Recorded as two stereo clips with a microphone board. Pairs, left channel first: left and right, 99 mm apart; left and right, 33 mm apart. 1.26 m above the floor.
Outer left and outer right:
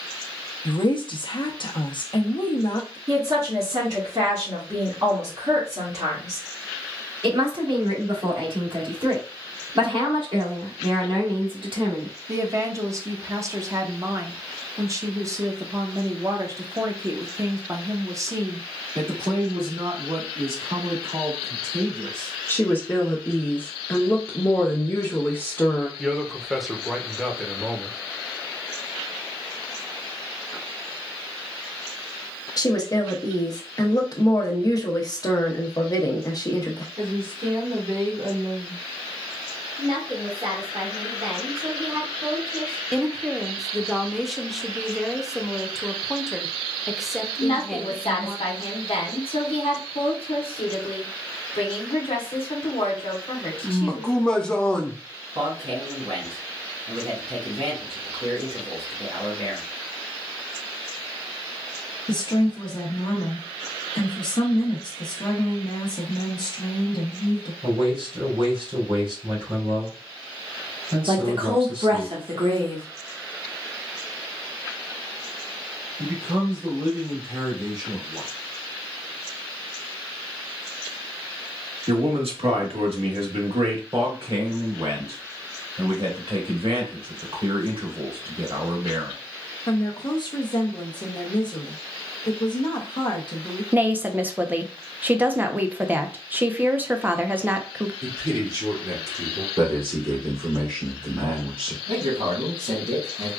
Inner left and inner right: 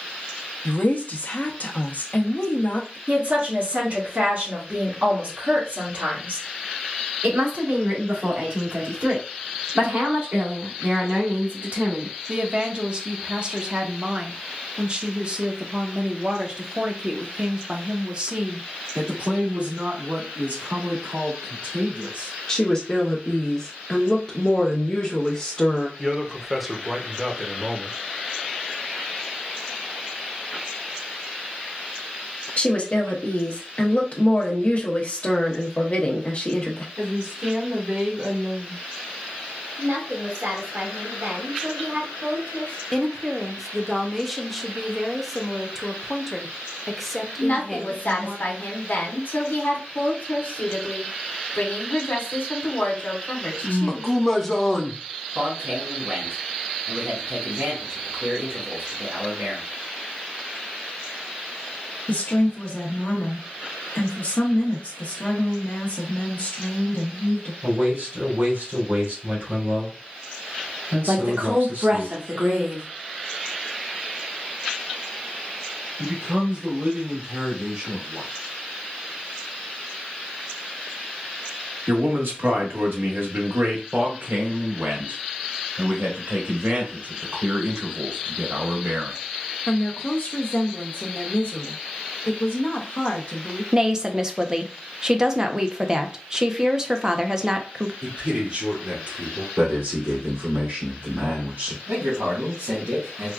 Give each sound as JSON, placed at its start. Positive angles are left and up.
{"t": 0.7, "sound": "a woman speaking", "side_deg": 55, "distance_m": 0.8}
{"t": 3.1, "sound": "a woman speaking", "side_deg": -40, "distance_m": 2.5}
{"t": 7.2, "sound": "a woman speaking", "side_deg": -55, "distance_m": 1.6}
{"t": 12.3, "sound": "a woman speaking", "side_deg": -30, "distance_m": 0.7}
{"t": 18.9, "sound": "a man speaking", "side_deg": -60, "distance_m": 1.7}
{"t": 22.5, "sound": "a woman speaking", "side_deg": 20, "distance_m": 0.7}
{"t": 26.0, "sound": "a man speaking", "side_deg": 0, "distance_m": 0.7}
{"t": 32.6, "sound": "a woman speaking", "side_deg": 40, "distance_m": 0.9}
{"t": 37.0, "sound": "a woman speaking", "side_deg": -70, "distance_m": 1.8}
{"t": 39.8, "sound": "a woman speaking", "side_deg": -80, "distance_m": 2.0}
{"t": 42.9, "sound": "a woman speaking", "side_deg": 0, "distance_m": 0.7}
{"t": 47.4, "sound": "a woman speaking", "side_deg": 70, "distance_m": 1.3}
{"t": 53.6, "sound": "a man speaking", "side_deg": 10, "distance_m": 0.6}
{"t": 55.4, "sound": "a man speaking", "side_deg": -80, "distance_m": 2.5}
{"t": 62.1, "sound": "a woman speaking", "side_deg": 50, "distance_m": 0.8}
{"t": 67.6, "sound": "a man speaking", "side_deg": -60, "distance_m": 2.5}
{"t": 71.1, "sound": "a woman speaking", "side_deg": -65, "distance_m": 1.0}
{"t": 76.0, "sound": "a man speaking", "side_deg": -50, "distance_m": 1.5}
{"t": 81.9, "sound": "a man speaking", "side_deg": -75, "distance_m": 1.3}
{"t": 83.9, "sound": "a man speaking", "side_deg": -55, "distance_m": 3.0}
{"t": 89.7, "sound": "a woman speaking", "side_deg": 50, "distance_m": 0.7}
{"t": 93.7, "sound": "a woman speaking", "side_deg": -20, "distance_m": 0.5}
{"t": 98.0, "sound": "a man speaking", "side_deg": -45, "distance_m": 2.5}
{"t": 99.6, "sound": "a man speaking", "side_deg": -60, "distance_m": 2.5}
{"t": 101.9, "sound": "a man speaking", "side_deg": -70, "distance_m": 2.5}